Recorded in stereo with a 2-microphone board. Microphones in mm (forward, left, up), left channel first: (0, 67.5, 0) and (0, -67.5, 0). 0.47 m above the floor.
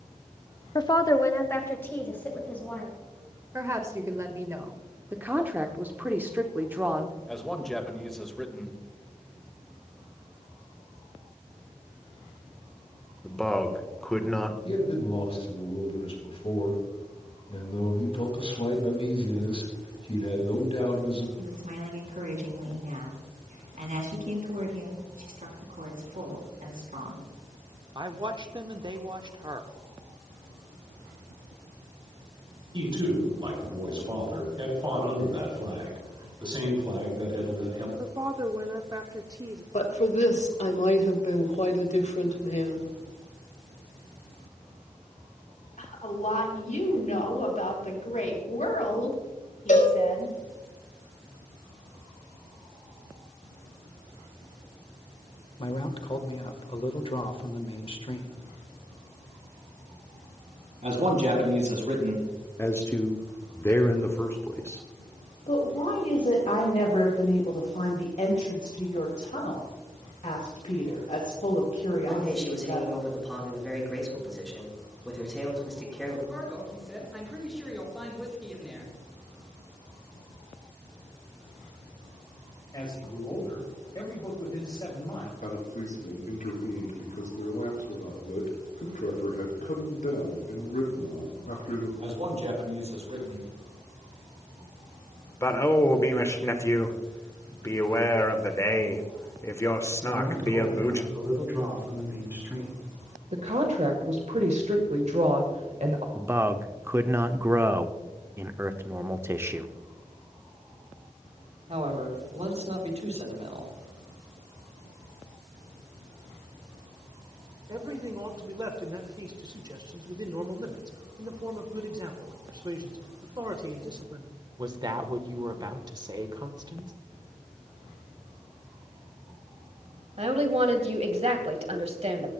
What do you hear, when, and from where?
0.8 s a woman speaking: 30° left (ahead or behind), 0.8 m; by 2.9 s 10° left (ahead or behind), 3.5 m
3.5 s a woman speaking: 20° right (ahead or behind), 1.7 m
5.1 s a woman speaking: 15° right (ahead or behind), 1.0 m
7.3 s a man speaking: 5° left (ahead or behind), 1.9 m
13.2 s a man speaking: 5° left (ahead or behind), 1.4 m
14.7 s a man speaking: 45° left (ahead or behind), 4 m
21.4 s a woman speaking: 70° right (ahead or behind), 4 m
27.9 s a man speaking: 35° right (ahead or behind), 1.0 m
32.7 s a man speaking: 35° right (ahead or behind), 6.5 m
38.0 s a woman speaking: 30° right (ahead or behind), 0.9 m
39.7 s a woman speaking: 60° left (ahead or behind), 2 m
45.8 s a woman speaking: 65° left (ahead or behind), 3.5 m
49.7 s a cowbell: 70° left (ahead or behind), 5.5 m
55.6 s a man speaking: 40° left (ahead or behind), 1.6 m
60.8 s a man speaking: 70° right (ahead or behind), 3.5 m
62.6 s a man speaking: 20° left (ahead or behind), 0.9 m
65.5 s a woman speaking: 60° left (ahead or behind), 2.5 m
72.0 s a man speaking: centre (ahead or behind), 6 m
76.3 s a man speaking: 5° right (ahead or behind), 5.5 m
82.7 s a man speaking: 35° left (ahead or behind), 2.5 m
85.4 s a man speaking: 80° left, 5.5 m
92.0 s a man speaking: 50° right (ahead or behind), 4 m
95.4 s a man speaking: 20° left (ahead or behind), 1.3 m
100.0 s a man speaking: 15° right (ahead or behind), 7 m
103.3 s a woman speaking: 60° right (ahead or behind), 1.7 m
106.2 s a man speaking: 20° right (ahead or behind), 0.8 m
111.7 s a man speaking: 55° right (ahead or behind), 3 m
117.7 s a man speaking: 30° right (ahead or behind), 1.4 m
124.6 s a woman speaking: 30° right (ahead or behind), 1.4 m
130.2 s a woman speaking: 50° right (ahead or behind), 2 m